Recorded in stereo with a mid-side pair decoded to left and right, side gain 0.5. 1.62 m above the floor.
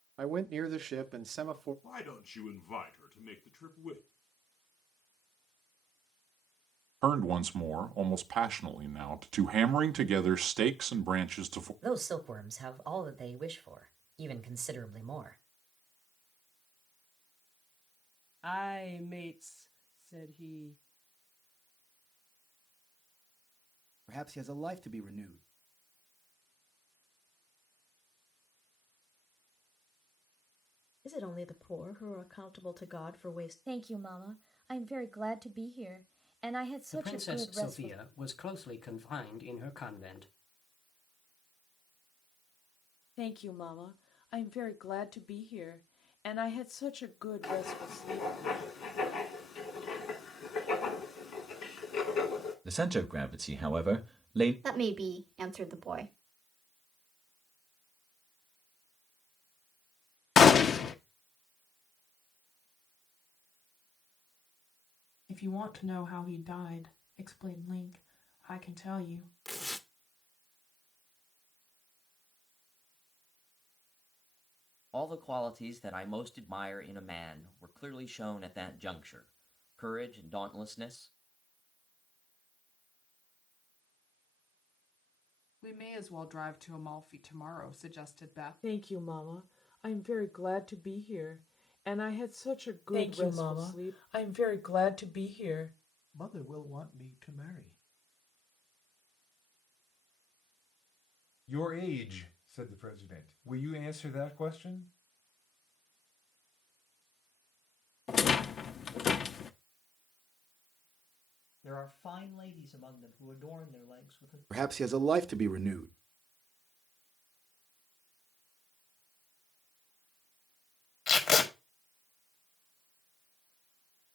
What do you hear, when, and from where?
0.2 s a man speaking: 55° right, 0.7 m
1.8 s a man speaking: 65° left, 1.6 m
7.0 s a man speaking: 65° right, 0.6 m
11.8 s a man speaking: 50° right, 1.0 m
18.4 s a woman speaking: straight ahead, 0.8 m
24.1 s a man speaking: 15° right, 0.8 m
31.1 s a woman speaking: 30° left, 0.8 m
33.7 s a woman speaking: 10° right, 0.8 m
36.9 s a man speaking: 55° left, 1.2 m
43.2 s a woman speaking: 70° left, 0.8 m
47.4 s writing: 65° left, 1.7 m
52.6 s a man speaking: 20° right, 0.8 m
54.6 s a woman speaking: 50° right, 0.9 m
60.4 s a gunshot: 55° left, 0.6 m
65.3 s a woman speaking: 70° left, 1.5 m
69.5 s tearing paper: 10° left, 0.6 m
74.9 s a man speaking: 5° left, 0.8 m
85.6 s a woman speaking: 60° left, 1.3 m
88.6 s a woman speaking: 30° left, 0.7 m
92.9 s a woman speaking: 65° left, 1.3 m
96.1 s a man speaking: 55° left, 1.3 m
101.5 s a man speaking: 60° left, 1.1 m
108.1 s a rattle: 50° left, 0.6 m
111.6 s a man speaking: 65° left, 1.4 m
114.5 s a man speaking: 40° right, 0.7 m
121.1 s tape being pulled: 60° left, 1.2 m